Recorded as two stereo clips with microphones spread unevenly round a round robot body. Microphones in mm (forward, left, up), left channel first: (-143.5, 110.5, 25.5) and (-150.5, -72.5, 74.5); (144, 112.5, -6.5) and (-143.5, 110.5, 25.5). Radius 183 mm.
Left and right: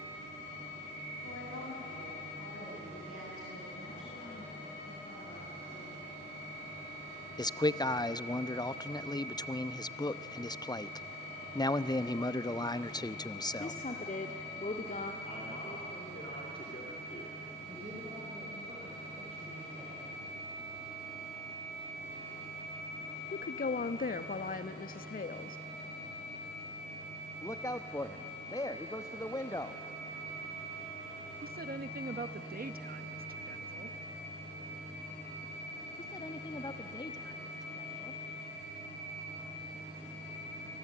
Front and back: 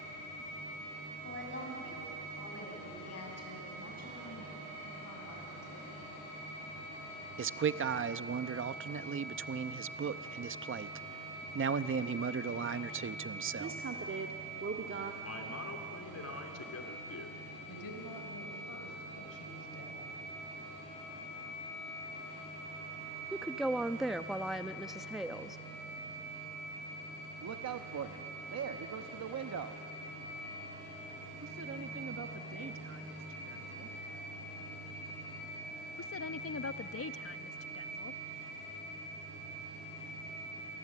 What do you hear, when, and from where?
1.2 s a woman speaking: 50° left, 6.5 m; by 5.9 s 15° left, 8.5 m
7.4 s a man speaking: 140° left, 0.8 m
13.6 s a woman speaking: 130° left, 1.6 m
15.2 s a man speaking: 25° left, 2.5 m
17.7 s a woman speaking: 20° right, 3.5 m
23.3 s a woman speaking: 90° left, 0.7 m
27.4 s a man speaking: 155° left, 1.0 m
31.4 s a woman speaking: 135° right, 1.3 m
36.0 s a woman speaking: 30° left, 0.7 m